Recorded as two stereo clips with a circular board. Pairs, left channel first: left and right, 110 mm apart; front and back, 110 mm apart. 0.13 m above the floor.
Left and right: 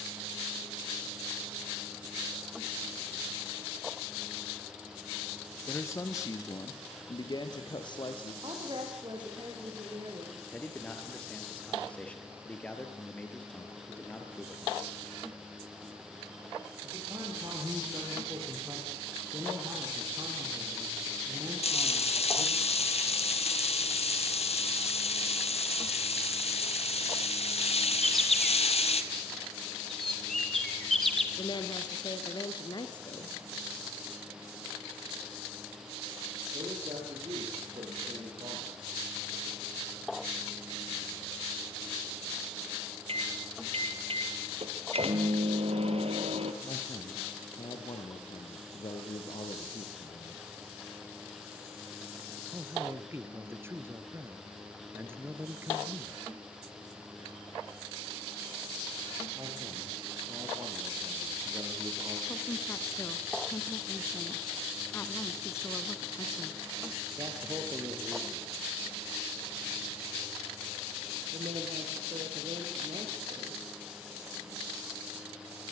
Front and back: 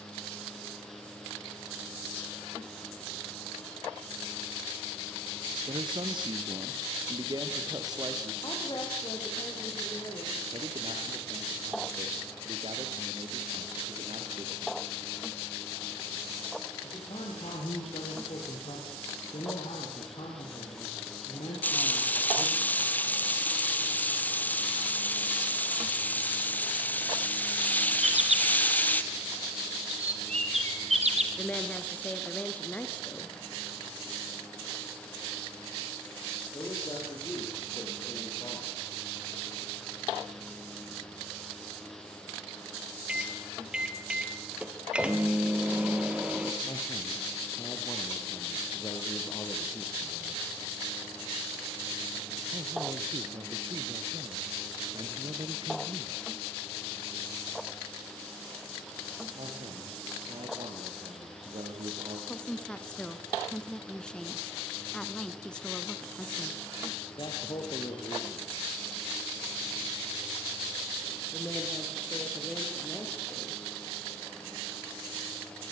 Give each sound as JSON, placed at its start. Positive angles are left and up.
{"t": 5.7, "sound": "a man speaking", "azimuth_deg": 150, "distance_m": 2.0}
{"t": 8.4, "sound": "a woman speaking", "azimuth_deg": -45, "distance_m": 7.0}
{"t": 10.5, "sound": "a man speaking", "azimuth_deg": 165, "distance_m": 3.5}
{"t": 16.8, "sound": "a man speaking", "azimuth_deg": -30, "distance_m": 6.5}
{"t": 21.6, "sound": "frying", "azimuth_deg": 75, "distance_m": 1.3}
{"t": 28.0, "sound": "a bird", "azimuth_deg": 175, "distance_m": 2.5}
{"t": 31.4, "sound": "a woman speaking", "azimuth_deg": 70, "distance_m": 1.6}
{"t": 36.5, "sound": "a man speaking", "azimuth_deg": -55, "distance_m": 6.5}
{"t": 43.1, "sound": "a microwave", "azimuth_deg": -100, "distance_m": 2.0}
{"t": 46.6, "sound": "a man speaking", "azimuth_deg": 55, "distance_m": 3.0}
{"t": 52.5, "sound": "a man speaking", "azimuth_deg": -155, "distance_m": 1.9}
{"t": 59.3, "sound": "a man speaking", "azimuth_deg": -155, "distance_m": 5.0}
{"t": 62.3, "sound": "a woman speaking", "azimuth_deg": 75, "distance_m": 1.2}
{"t": 67.2, "sound": "a man speaking", "azimuth_deg": -40, "distance_m": 3.5}
{"t": 71.3, "sound": "a woman speaking", "azimuth_deg": -75, "distance_m": 4.0}